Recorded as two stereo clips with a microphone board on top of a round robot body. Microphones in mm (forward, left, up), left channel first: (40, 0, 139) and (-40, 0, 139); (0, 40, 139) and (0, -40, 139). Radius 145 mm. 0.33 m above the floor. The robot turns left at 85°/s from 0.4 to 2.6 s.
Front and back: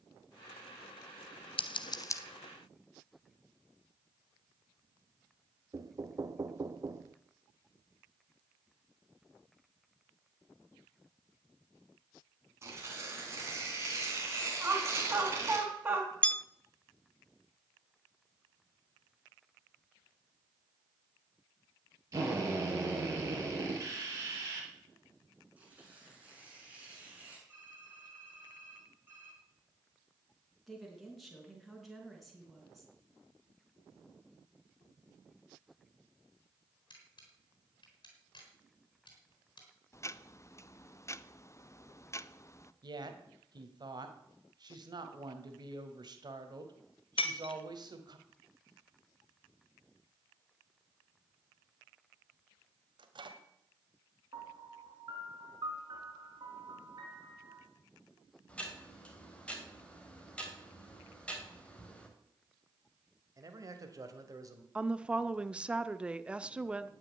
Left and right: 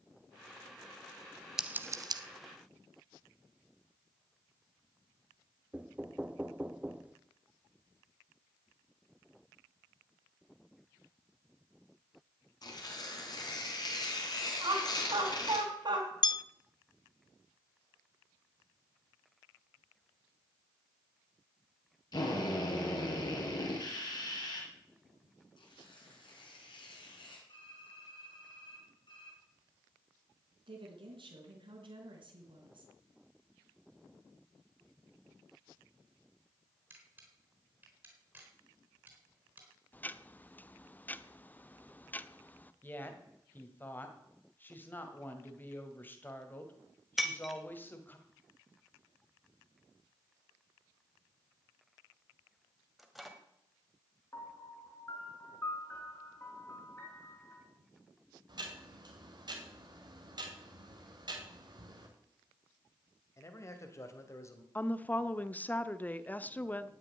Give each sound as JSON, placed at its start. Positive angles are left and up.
{"t": 1.6, "sound": "scissors", "azimuth_deg": -5, "distance_m": 0.7}
{"t": 5.7, "sound": "knocking", "azimuth_deg": -160, "distance_m": 0.9}
{"t": 12.6, "sound": "tearing paper", "azimuth_deg": 125, "distance_m": 3.5}
{"t": 14.6, "sound": "laughter", "azimuth_deg": -105, "distance_m": 3.5}
{"t": 16.2, "sound": "a bell", "azimuth_deg": 75, "distance_m": 0.6}
{"t": 22.1, "sound": "a drill", "azimuth_deg": 125, "distance_m": 5.0}
{"t": 25.6, "sound": "tearing paper", "azimuth_deg": 110, "distance_m": 5.0}
{"t": 27.5, "sound": "typing on a keyboard", "azimuth_deg": 115, "distance_m": 6.5}
{"t": 30.7, "sound": "a woman speaking", "azimuth_deg": -90, "distance_m": 4.5}
{"t": 36.9, "sound": "a camera shutter", "azimuth_deg": -25, "distance_m": 4.0}
{"t": 39.9, "sound": "ticking", "azimuth_deg": 30, "distance_m": 0.8}
{"t": 42.8, "sound": "a woman speaking", "azimuth_deg": 155, "distance_m": 2.5}
{"t": 47.2, "sound": "breaking glass", "azimuth_deg": 0, "distance_m": 1.1}
{"t": 53.0, "sound": "a microwave", "azimuth_deg": 180, "distance_m": 1.9}
{"t": 54.3, "sound": "a piano", "azimuth_deg": 145, "distance_m": 4.0}
{"t": 58.5, "sound": "ticking", "azimuth_deg": -75, "distance_m": 3.0}
{"t": 63.4, "sound": "a man speaking", "azimuth_deg": 140, "distance_m": 2.5}
{"t": 64.8, "sound": "a woman speaking", "azimuth_deg": 125, "distance_m": 0.9}